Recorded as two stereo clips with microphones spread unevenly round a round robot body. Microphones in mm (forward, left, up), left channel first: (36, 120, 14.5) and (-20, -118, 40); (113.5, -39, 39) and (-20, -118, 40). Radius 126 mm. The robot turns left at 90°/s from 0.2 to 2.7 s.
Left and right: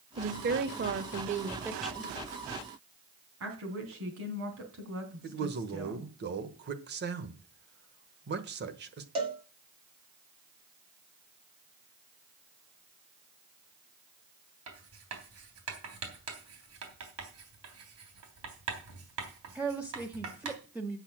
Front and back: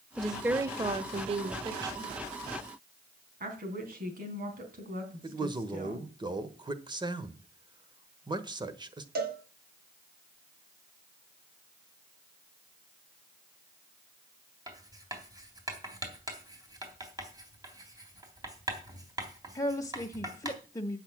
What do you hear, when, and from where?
0.2 s a woman speaking: 50° right, 1.2 m; by 2.1 s 135° left, 1.2 m
3.4 s a woman speaking: 135° right, 3.5 m
5.2 s a man speaking: 110° right, 1.2 m
9.2 s a cowbell: 175° right, 2 m
14.7 s writing: 85° right, 3 m
19.6 s a woman speaking: 15° right, 1.0 m